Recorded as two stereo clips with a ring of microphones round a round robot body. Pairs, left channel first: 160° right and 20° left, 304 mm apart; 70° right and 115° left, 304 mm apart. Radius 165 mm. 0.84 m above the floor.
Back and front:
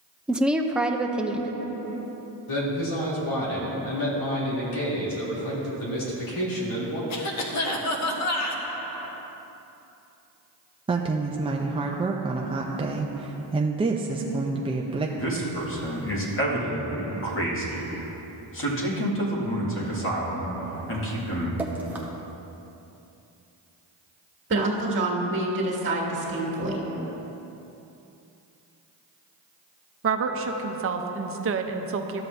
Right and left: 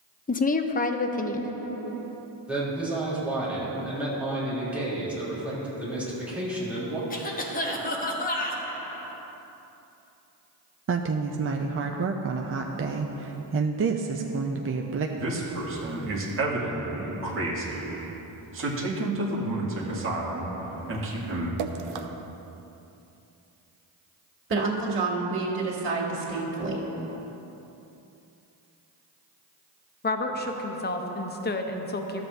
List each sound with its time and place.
0.3 s a woman speaking: 60° right, 0.6 m
2.5 s a man speaking: 160° right, 3 m
7.1 s a cough: 130° right, 1.3 m
10.9 s a woman speaking: 90° left, 0.5 m
15.2 s a man speaking: 155° left, 2.0 m
21.6 s dripping: 105° left, 0.5 m
24.5 s a woman speaking: 70° left, 1.8 m
30.0 s a woman speaking: 15° right, 0.7 m